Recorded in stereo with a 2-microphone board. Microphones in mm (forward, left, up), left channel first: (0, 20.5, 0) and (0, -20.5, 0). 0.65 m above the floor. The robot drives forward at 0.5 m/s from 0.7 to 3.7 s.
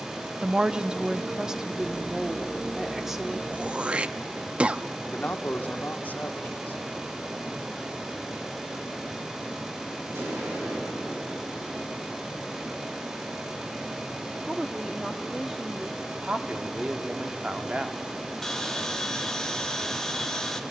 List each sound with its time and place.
0.4 s a woman speaking: 20° right (ahead or behind), 0.7 m; by 3.4 s 5° right (ahead or behind), 1.6 m
3.5 s throat clearing: 25° right (ahead or behind), 0.6 m
5.1 s a man speaking: 45° left (ahead or behind), 1.6 m
10.1 s an explosion: 75° right (ahead or behind), 6.5 m
14.4 s a woman speaking: 10° right (ahead or behind), 0.9 m
16.2 s a man speaking: 25° right (ahead or behind), 1.4 m
18.4 s a bell: 10° left (ahead or behind), 1.3 m